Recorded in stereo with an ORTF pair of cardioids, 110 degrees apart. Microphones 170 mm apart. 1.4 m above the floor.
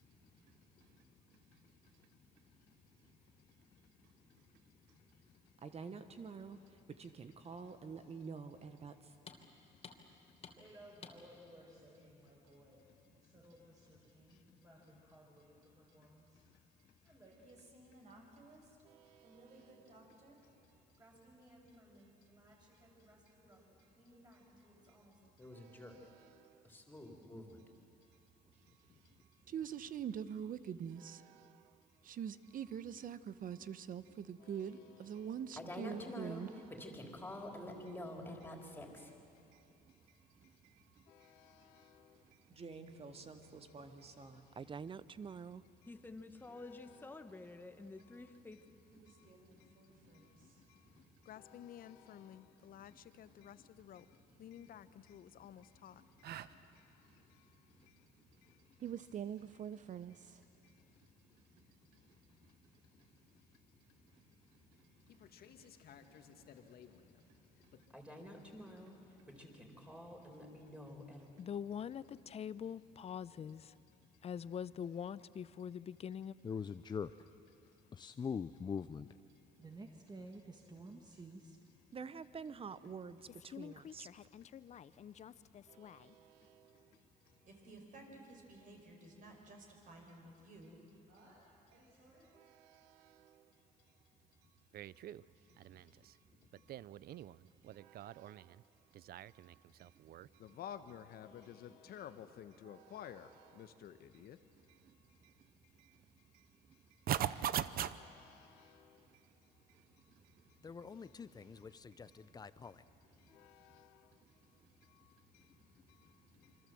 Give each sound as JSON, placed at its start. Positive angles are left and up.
{"t": 5.6, "sound": "a woman speaking", "azimuth_deg": -35, "distance_m": 1.1}
{"t": 9.3, "sound": "hammering", "azimuth_deg": 35, "distance_m": 3.0}
{"t": 10.6, "sound": "a woman speaking", "azimuth_deg": -20, "distance_m": 5.0}
{"t": 17.4, "sound": "a woman speaking", "azimuth_deg": -40, "distance_m": 6.0}
{"t": 21.0, "sound": "a woman speaking", "azimuth_deg": -25, "distance_m": 8.0}
{"t": 25.4, "sound": "a man speaking", "azimuth_deg": 10, "distance_m": 4.0}
{"t": 29.5, "sound": "a woman speaking", "azimuth_deg": -50, "distance_m": 0.9}
{"t": 35.5, "sound": "a woman speaking", "azimuth_deg": 10, "distance_m": 4.0}
{"t": 42.5, "sound": "a woman speaking", "azimuth_deg": -35, "distance_m": 2.0}
{"t": 44.5, "sound": "a woman speaking", "azimuth_deg": -30, "distance_m": 0.6}
{"t": 45.9, "sound": "a woman speaking", "azimuth_deg": 10, "distance_m": 1.3}
{"t": 48.9, "sound": "a woman speaking", "azimuth_deg": -50, "distance_m": 5.0}
{"t": 51.2, "sound": "a woman speaking", "azimuth_deg": 55, "distance_m": 0.9}
{"t": 56.2, "sound": "a gasp", "azimuth_deg": -65, "distance_m": 0.8}
{"t": 58.8, "sound": "a woman speaking", "azimuth_deg": -45, "distance_m": 0.6}
{"t": 65.1, "sound": "a man speaking", "azimuth_deg": 60, "distance_m": 2.0}
{"t": 67.9, "sound": "a woman speaking", "azimuth_deg": -5, "distance_m": 4.5}
{"t": 71.4, "sound": "a woman speaking", "azimuth_deg": 35, "distance_m": 0.6}
{"t": 76.4, "sound": "a man speaking", "azimuth_deg": 25, "distance_m": 0.5}
{"t": 79.6, "sound": "a woman speaking", "azimuth_deg": -25, "distance_m": 1.7}
{"t": 81.9, "sound": "a woman speaking", "azimuth_deg": -30, "distance_m": 0.8}
{"t": 83.3, "sound": "a woman speaking", "azimuth_deg": 40, "distance_m": 0.8}
{"t": 87.5, "sound": "a woman speaking", "azimuth_deg": -50, "distance_m": 5.5}
{"t": 91.1, "sound": "a woman speaking", "azimuth_deg": -65, "distance_m": 7.0}
{"t": 94.7, "sound": "a man speaking", "azimuth_deg": -60, "distance_m": 0.5}
{"t": 100.4, "sound": "a man speaking", "azimuth_deg": 60, "distance_m": 1.0}
{"t": 107.1, "sound": "a zipper", "azimuth_deg": -60, "distance_m": 0.7}
{"t": 110.6, "sound": "a man speaking", "azimuth_deg": 20, "distance_m": 0.7}